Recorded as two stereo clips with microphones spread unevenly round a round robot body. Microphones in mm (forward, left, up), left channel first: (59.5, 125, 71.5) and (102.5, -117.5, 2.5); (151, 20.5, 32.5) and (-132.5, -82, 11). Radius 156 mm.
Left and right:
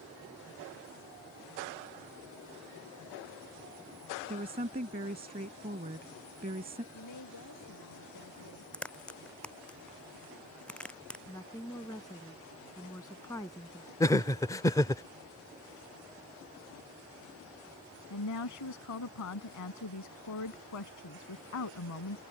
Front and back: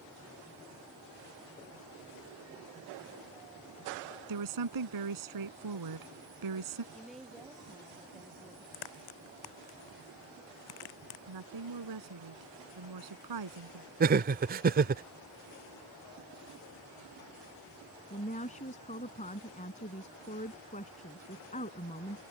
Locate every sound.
4.3 s a woman speaking: 145° right
6.9 s a woman speaking: 110° left
8.7 s a crack: 15° left
11.3 s a woman speaking: straight behind
14.0 s laughter: 165° right
18.1 s a woman speaking: 90° left